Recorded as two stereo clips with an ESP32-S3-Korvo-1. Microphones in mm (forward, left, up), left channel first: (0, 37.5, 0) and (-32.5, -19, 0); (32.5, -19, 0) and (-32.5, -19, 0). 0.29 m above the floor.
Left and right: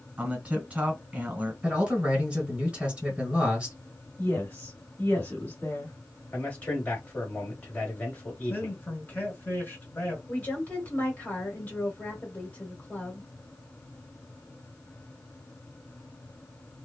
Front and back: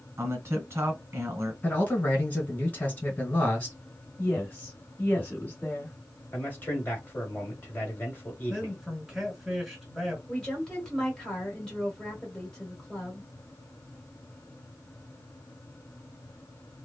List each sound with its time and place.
0.2 s a man speaking: 175° right, 1.3 m
1.6 s a man speaking: 60° right, 1.5 m
4.2 s a woman speaking: 40° left, 1.7 m
6.3 s a man speaking: 25° left, 1.6 m
8.5 s a man speaking: 95° left, 1.8 m
10.3 s a woman speaking: 65° left, 1.6 m